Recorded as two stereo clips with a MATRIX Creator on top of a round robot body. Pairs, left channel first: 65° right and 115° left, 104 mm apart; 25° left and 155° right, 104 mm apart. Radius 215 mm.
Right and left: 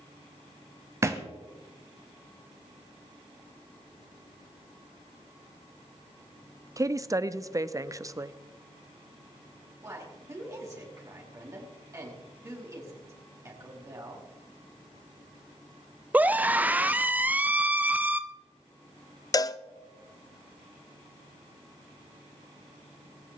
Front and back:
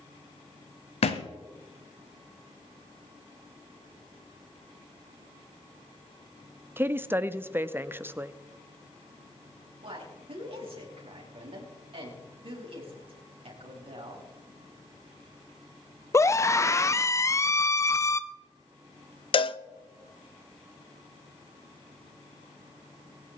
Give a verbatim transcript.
Katie studied his face anxiously. Why, who is it? Cried Brenda. And who is it? Echoed Belle.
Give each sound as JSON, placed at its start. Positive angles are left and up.
{"t": 1.0, "sound": "a thud", "azimuth_deg": 50, "distance_m": 0.8}
{"t": 6.8, "sound": "a woman speaking", "azimuth_deg": 145, "distance_m": 0.9}
{"t": 9.8, "sound": "a woman speaking", "azimuth_deg": 170, "distance_m": 5.0}
{"t": 16.1, "sound": "a scream", "azimuth_deg": 50, "distance_m": 0.8}
{"t": 19.3, "sound": "a cowbell", "azimuth_deg": -15, "distance_m": 0.5}